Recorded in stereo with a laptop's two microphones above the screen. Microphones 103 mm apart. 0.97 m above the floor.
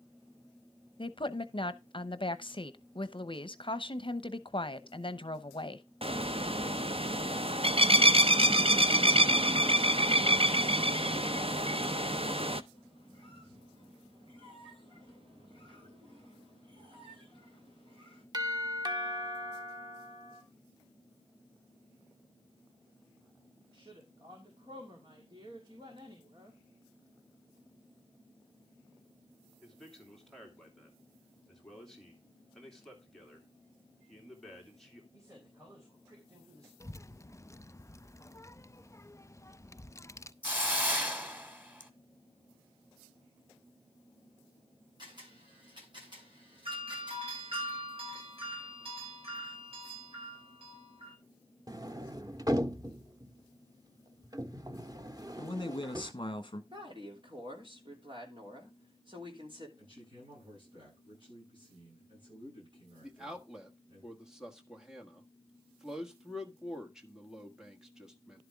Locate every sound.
1.0 s a woman speaking: 50° left (ahead or behind), 0.8 m
6.0 s a bird: 65° right (ahead or behind), 0.6 m
12.7 s a squeak: 55° right (ahead or behind), 7 m
18.3 s a doorbell: 40° right (ahead or behind), 1.5 m
23.7 s a woman speaking: 50° right (ahead or behind), 2.5 m
29.6 s a man speaking: 5° left (ahead or behind), 2.5 m
35.1 s a man speaking: 30° right (ahead or behind), 4 m
36.8 s a child speaking: 30° left (ahead or behind), 0.6 m
40.4 s a hiss: 15° right (ahead or behind), 1.5 m
45.0 s a camera shutter: 50° right (ahead or behind), 9 m
46.6 s a doorbell: 70° right (ahead or behind), 7.5 m
51.7 s a sliding door: 35° right (ahead or behind), 0.9 m
55.4 s a man speaking: 45° left (ahead or behind), 1.3 m
56.7 s a woman speaking: 55° right (ahead or behind), 2.5 m
59.8 s a man speaking: 50° right (ahead or behind), 9.5 m
63.0 s a man speaking: 5° right (ahead or behind), 1.4 m